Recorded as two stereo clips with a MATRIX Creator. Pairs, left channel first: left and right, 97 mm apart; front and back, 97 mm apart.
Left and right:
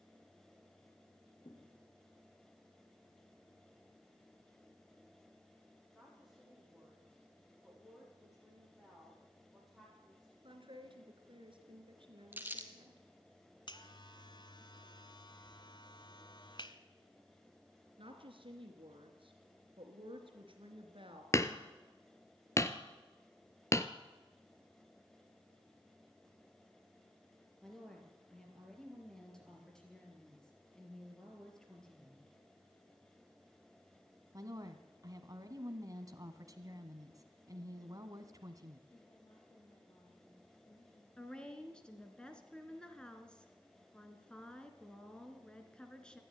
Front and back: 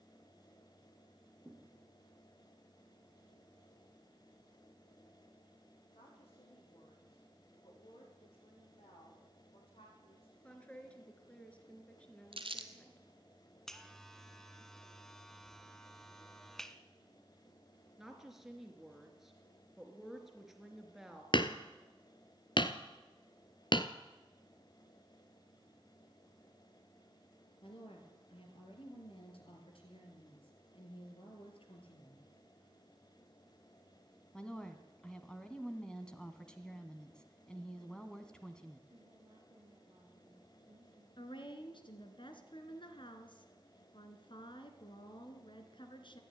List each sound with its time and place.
1.4 s a thud: 110° left, 6.5 m
5.9 s a woman speaking: 5° right, 9 m
10.4 s a woman speaking: 75° right, 3.5 m
12.3 s crumpling: 160° right, 1.6 m
13.7 s a buzzer: 85° left, 1.1 m
18.0 s a woman speaking: 95° right, 3 m
21.3 s hammering: 30° left, 1.0 m
27.6 s a woman speaking: 5° left, 4.5 m
34.3 s a woman speaking: 75° right, 1.5 m
38.9 s a woman speaking: 125° left, 8.5 m
41.2 s a woman speaking: 10° left, 2.5 m